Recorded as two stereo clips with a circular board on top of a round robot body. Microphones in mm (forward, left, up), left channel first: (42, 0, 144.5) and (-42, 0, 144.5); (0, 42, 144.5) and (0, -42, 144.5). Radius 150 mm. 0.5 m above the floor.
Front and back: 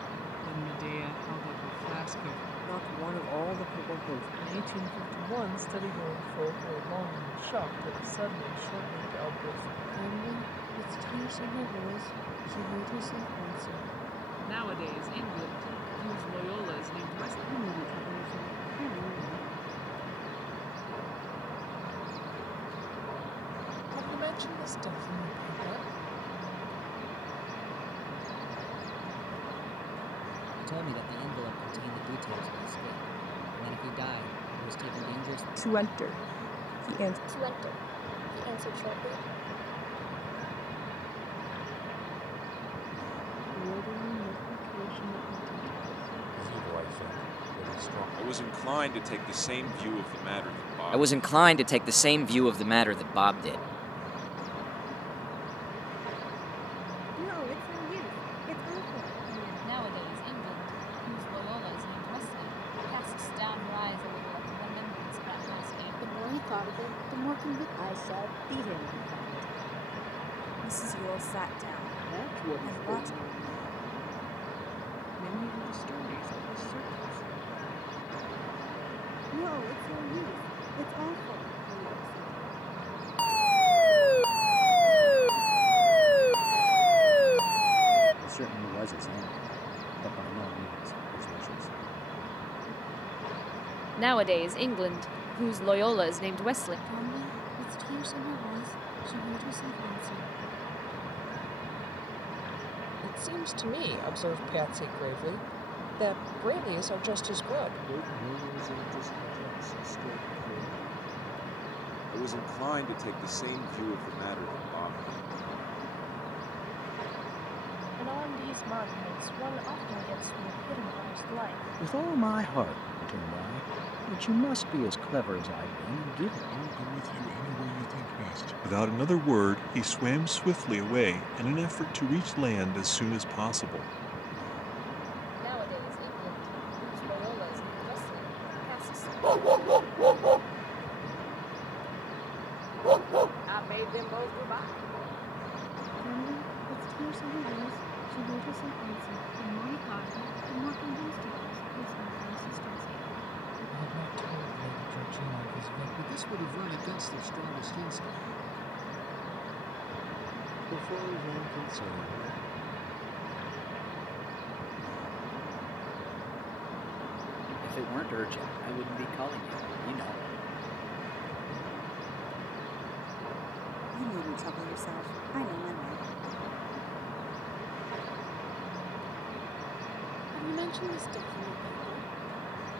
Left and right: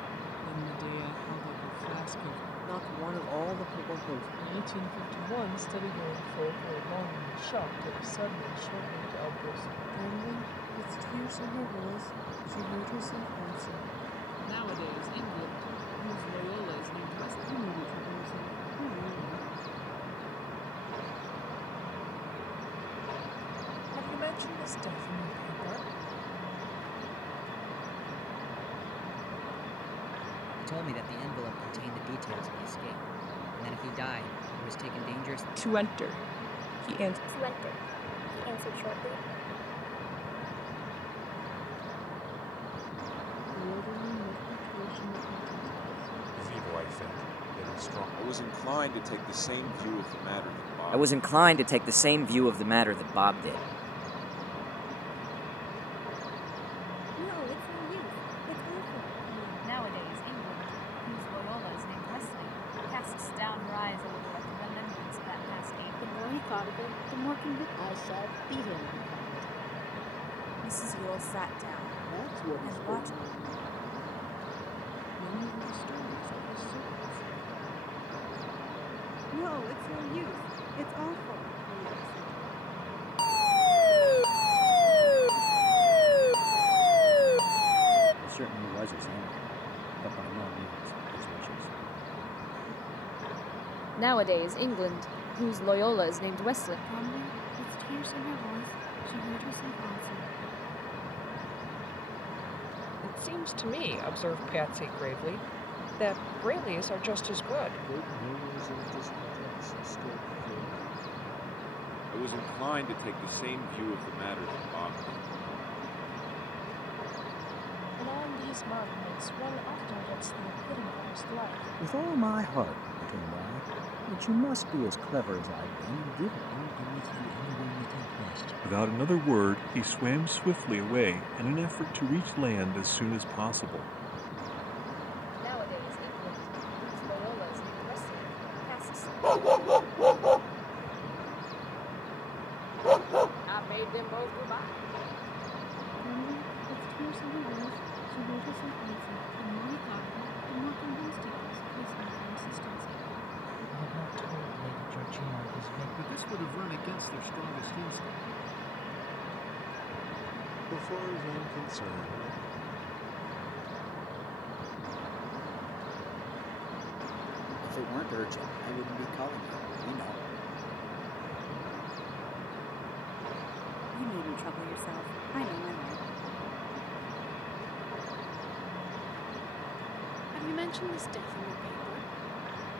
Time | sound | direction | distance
0.5 | a woman speaking | 100° left | ?
2.6 | a man speaking | 15° left | ?
4.4 | a woman speaking | 120° left | ?
9.9 | a woman speaking | 145° left | ?
14.4 | a woman speaking | 100° left | ?
17.5 | a woman speaking | 100° left | ?
24.0 | a woman speaking | 145° left | ?
30.6 | a man speaking | 175° left | ?
35.6 | a woman speaking | straight ahead | ?
37.3 | a woman speaking | 155° left | ?
43.5 | a woman speaking | 80° left | ?
46.4 | a man speaking | straight behind | ?
48.2 | a man speaking | 95° left | ?
50.9 | a man speaking | 85° right | ?
57.2 | a woman speaking | 100° left | ?
59.6 | a woman speaking | 150° left | ?
66.0 | a woman speaking | 150° left | ?
67.8 | a woman speaking | 125° left | ?
70.6 | a woman speaking | 40° left | ?
72.1 | a woman speaking | 75° left | ?
75.2 | a woman speaking | 80° left | ?
79.3 | a woman speaking | 170° left | ?
83.2 | a fire alarm | 70° left | ?
88.2 | a man speaking | 35° right | ?
94.0 | a woman speaking | 95° left | ?
96.9 | a woman speaking | 160° left | ?
103.0 | a woman speaking | 165° left | ?
107.9 | a man speaking | 135° left | ?
112.1 | a man speaking | 25° left | ?
118.0 | a woman speaking | 110° left | ?
121.8 | a man speaking | 75° right | ?
126.5 | a man speaking | 95° left | ?
128.6 | a man speaking | 105° right | ?
135.4 | a woman speaking | 140° left | ?
139.2 | a dog barking | 175° left | ?
143.5 | a woman speaking | 135° left | ?
146.0 | a woman speaking | 90° left | ?
149.4 | a woman speaking | 75° left | ?
153.7 | a woman speaking | 165° left | ?
156.0 | a man speaking | 160° left | ?
160.7 | a man speaking | 175° right | ?
167.6 | a man speaking | 70° left | ?
173.9 | a woman speaking | 150° left | ?
180.3 | a woman speaking | straight behind | ?